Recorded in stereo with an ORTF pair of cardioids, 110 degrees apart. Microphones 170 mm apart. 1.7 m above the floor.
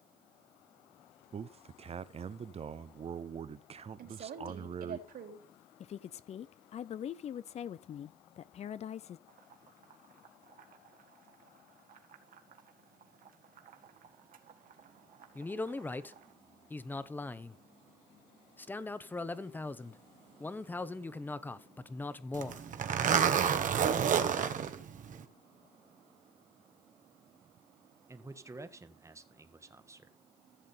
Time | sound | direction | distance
1.3 | a man speaking | 35° right | 0.9 m
4.0 | a woman speaking | 60° right | 4 m
5.8 | a woman speaking | 40° left | 0.5 m
9.3 | boiling | 55° right | 1.9 m
15.3 | a man speaking | 10° left | 1.0 m
22.3 | a zipper | 50° right | 1.5 m
28.1 | a man speaking | 15° right | 1.4 m